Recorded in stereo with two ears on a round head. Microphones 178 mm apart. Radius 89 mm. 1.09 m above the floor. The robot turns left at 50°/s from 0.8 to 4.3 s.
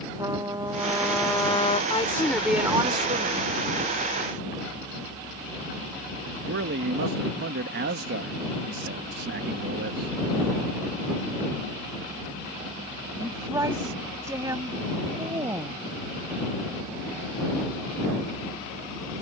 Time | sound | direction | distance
0.2 | a trumpet | 160° right | ?
1.9 | a woman speaking | 25° left | ?
6.5 | a man speaking | 55° right (ahead or behind) | ?
13.2 | a woman speaking | 15° right (ahead or behind) | ?